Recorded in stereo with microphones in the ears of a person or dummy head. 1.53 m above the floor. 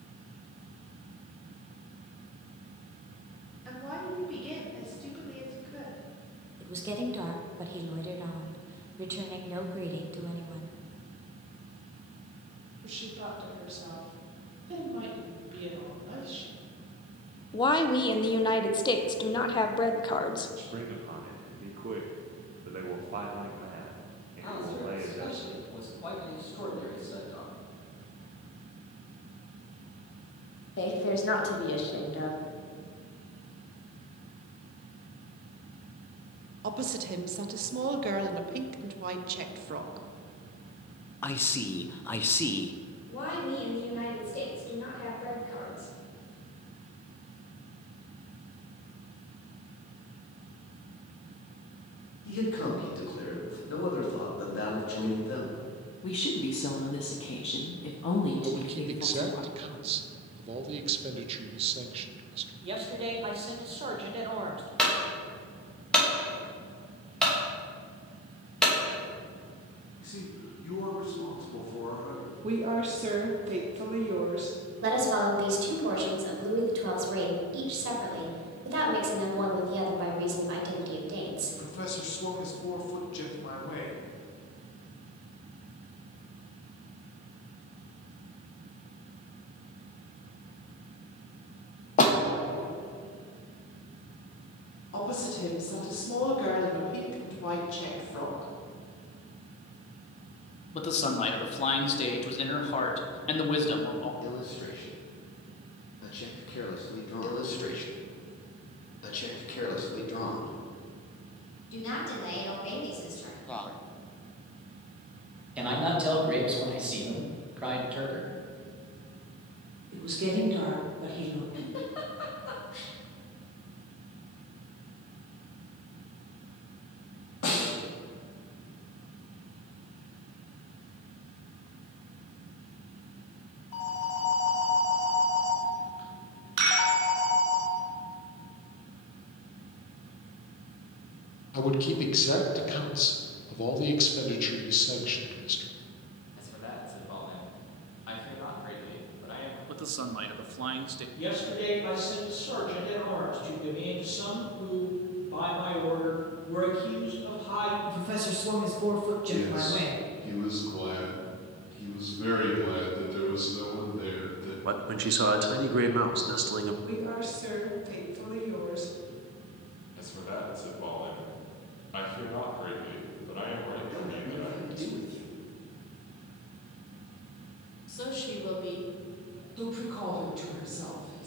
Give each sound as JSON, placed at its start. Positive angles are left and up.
{"t": 3.6, "sound": "a woman speaking", "side_deg": 0, "distance_m": 1.1}
{"t": 6.6, "sound": "a woman speaking", "side_deg": -20, "distance_m": 0.8}
{"t": 12.8, "sound": "a woman speaking", "side_deg": -40, "distance_m": 2.0}
{"t": 17.5, "sound": "a woman speaking", "side_deg": 25, "distance_m": 0.6}
{"t": 20.6, "sound": "a man speaking", "side_deg": -50, "distance_m": 0.7}
{"t": 24.4, "sound": "a man speaking", "side_deg": 35, "distance_m": 1.9}
{"t": 30.8, "sound": "a woman speaking", "side_deg": 70, "distance_m": 1.3}
{"t": 36.6, "sound": "a woman speaking", "side_deg": -50, "distance_m": 0.7}
{"t": 41.2, "sound": "a man speaking", "side_deg": 15, "distance_m": 0.5}
{"t": 43.1, "sound": "a woman speaking", "side_deg": 45, "distance_m": 2.5}
{"t": 52.2, "sound": "a man speaking", "side_deg": 60, "distance_m": 1.6}
{"t": 56.0, "sound": "a woman speaking", "side_deg": 35, "distance_m": 0.6}
{"t": 58.4, "sound": "a man speaking", "side_deg": -35, "distance_m": 0.6}
{"t": 62.6, "sound": "a man speaking", "side_deg": -30, "distance_m": 0.7}
{"t": 64.8, "sound": "a clunk", "side_deg": 5, "distance_m": 1.9}
{"t": 70.0, "sound": "a man speaking", "side_deg": 65, "distance_m": 1.3}
{"t": 72.4, "sound": "a woman speaking", "side_deg": -35, "distance_m": 0.5}
{"t": 74.8, "sound": "a woman speaking", "side_deg": -70, "distance_m": 1.7}
{"t": 81.5, "sound": "a man speaking", "side_deg": 70, "distance_m": 1.1}
{"t": 92.0, "sound": "a door slam", "side_deg": 40, "distance_m": 1.0}
{"t": 94.9, "sound": "a woman speaking", "side_deg": 75, "distance_m": 1.6}
{"t": 100.7, "sound": "a man speaking", "side_deg": 40, "distance_m": 1.0}
{"t": 104.2, "sound": "a man speaking", "side_deg": 55, "distance_m": 0.7}
{"t": 107.2, "sound": "a man speaking", "side_deg": 45, "distance_m": 1.6}
{"t": 111.7, "sound": "a woman speaking", "side_deg": 85, "distance_m": 2.0}
{"t": 113.5, "sound": "a man speaking", "side_deg": 5, "distance_m": 0.8}
{"t": 115.6, "sound": "a man speaking", "side_deg": -10, "distance_m": 1.9}
{"t": 119.9, "sound": "a woman speaking", "side_deg": -60, "distance_m": 1.4}
{"t": 121.5, "sound": "a giggle", "side_deg": 65, "distance_m": 2.5}
{"t": 127.4, "sound": "a snare drum", "side_deg": 80, "distance_m": 2.5}
{"t": 133.7, "sound": "a phone ringing", "side_deg": 35, "distance_m": 1.2}
{"t": 136.6, "sound": "a rattle", "side_deg": -65, "distance_m": 1.8}
{"t": 141.5, "sound": "a man speaking", "side_deg": 50, "distance_m": 1.0}
{"t": 146.3, "sound": "a man speaking", "side_deg": 80, "distance_m": 1.5}
{"t": 149.7, "sound": "a man speaking", "side_deg": -75, "distance_m": 0.5}
{"t": 151.2, "sound": "a man speaking", "side_deg": 60, "distance_m": 1.7}
{"t": 157.9, "sound": "a man speaking", "side_deg": -45, "distance_m": 1.1}
{"t": 159.3, "sound": "a man speaking", "side_deg": 15, "distance_m": 1.6}
{"t": 164.7, "sound": "a man speaking", "side_deg": -60, "distance_m": 0.6}
{"t": 166.8, "sound": "a woman speaking", "side_deg": -70, "distance_m": 2.0}
{"t": 169.9, "sound": "a man speaking", "side_deg": 50, "distance_m": 1.8}
{"t": 173.9, "sound": "a man speaking", "side_deg": -15, "distance_m": 0.6}
{"t": 177.9, "sound": "a woman speaking", "side_deg": 55, "distance_m": 1.9}
{"t": 179.6, "sound": "a woman speaking", "side_deg": -5, "distance_m": 2.0}